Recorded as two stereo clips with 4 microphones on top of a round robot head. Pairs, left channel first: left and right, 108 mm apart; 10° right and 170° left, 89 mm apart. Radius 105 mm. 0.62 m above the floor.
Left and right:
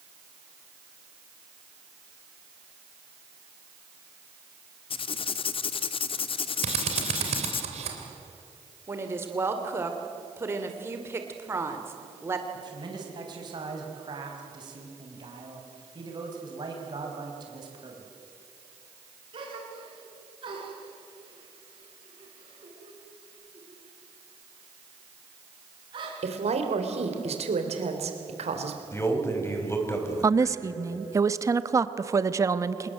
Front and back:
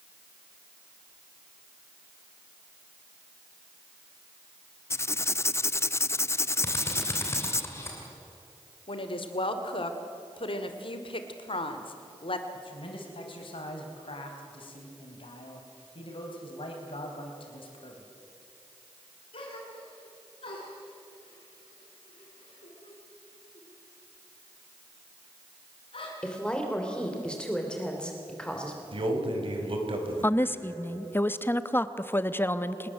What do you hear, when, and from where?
4.9 s writing: 50° left, 0.6 m
6.6 s a drill: 75° right, 3 m
8.9 s a woman speaking: 20° right, 2.5 m
12.5 s a man speaking: 35° right, 4 m
19.3 s a gasp: 40° right, 4 m
26.2 s a woman speaking: 90° right, 3.5 m
28.9 s a man speaking: 155° left, 4.5 m
30.2 s a woman speaking: 55° right, 1.0 m